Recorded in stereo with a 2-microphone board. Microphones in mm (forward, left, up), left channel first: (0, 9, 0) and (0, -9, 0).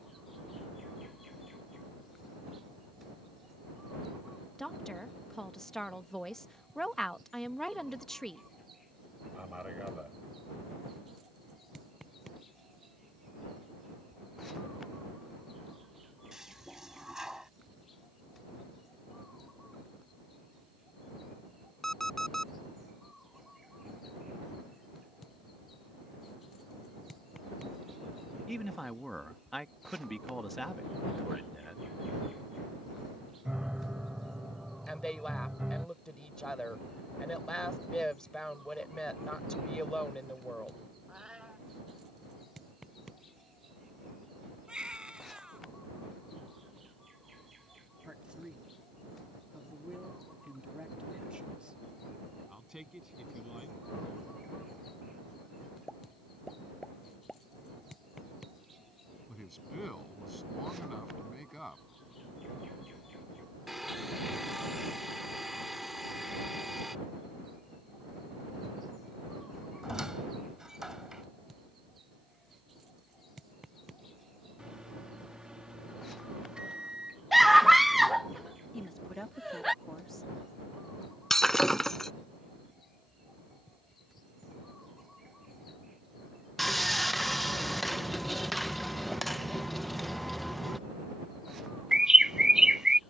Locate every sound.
4.6 s a woman speaking: 30° left (ahead or behind)
9.3 s a man speaking: 85° right
16.3 s a toilet flushing: 35° right (ahead or behind)
21.8 s an alarm clock: 30° left (ahead or behind)
28.5 s a man speaking: 10° left (ahead or behind)
33.5 s a piano: 55° right (ahead or behind)
34.9 s a woman speaking: 45° left (ahead or behind)
41.1 s a cat meowing: 70° right (ahead or behind)
44.7 s a baby crying: 70° right (ahead or behind)
48.0 s a man speaking: 80° right
52.5 s a man speaking: 35° right (ahead or behind)
55.9 s a pop: 35° left (ahead or behind)
59.3 s a man speaking: centre (ahead or behind)
63.7 s a blender: 15° right (ahead or behind)
69.8 s a squeak: 35° right (ahead or behind)
74.6 s a microwave: 60° right (ahead or behind)
77.3 s a scream: 5° right (ahead or behind)
78.7 s a woman speaking: 15° left (ahead or behind)
81.3 s breaking glass: 30° left (ahead or behind)
86.6 s sawing: centre (ahead or behind)
91.9 s a bird: 40° right (ahead or behind)